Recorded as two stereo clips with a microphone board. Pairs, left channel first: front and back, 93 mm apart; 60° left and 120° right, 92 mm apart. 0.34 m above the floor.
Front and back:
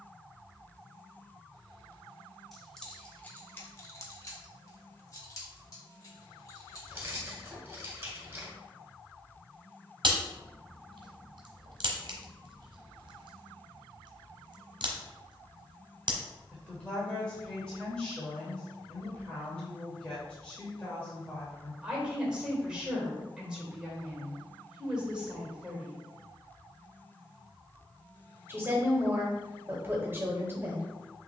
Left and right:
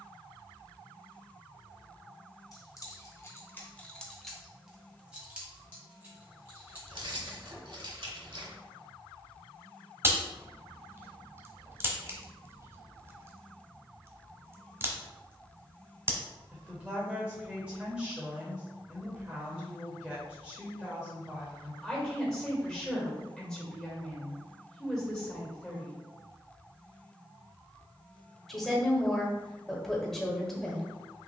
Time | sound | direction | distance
2.5 | keys jangling | 90° left | 1.1 m
6.9 | keys jangling | 120° right | 1.2 m
10.0 | a crack | straight behind | 0.9 m
16.5 | a woman speaking | 60° right | 1.2 m
21.8 | a woman speaking | 120° left | 1.5 m
28.5 | a woman speaking | 140° left | 1.2 m